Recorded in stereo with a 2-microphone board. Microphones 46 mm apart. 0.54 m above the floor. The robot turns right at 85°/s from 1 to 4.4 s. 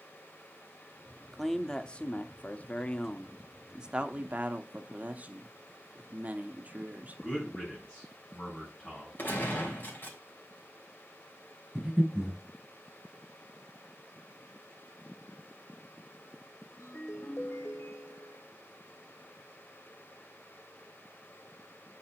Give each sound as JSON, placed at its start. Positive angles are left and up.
{"t": 1.3, "sound": "a man speaking", "azimuth_deg": -5, "distance_m": 0.9}
{"t": 7.2, "sound": "a man speaking", "side_deg": 20, "distance_m": 5.5}
{"t": 9.2, "sound": "a gunshot", "side_deg": 45, "distance_m": 3.0}
{"t": 11.8, "sound": "breathing", "side_deg": -5, "distance_m": 4.5}
{"t": 16.8, "sound": "a ringtone", "side_deg": 75, "distance_m": 1.9}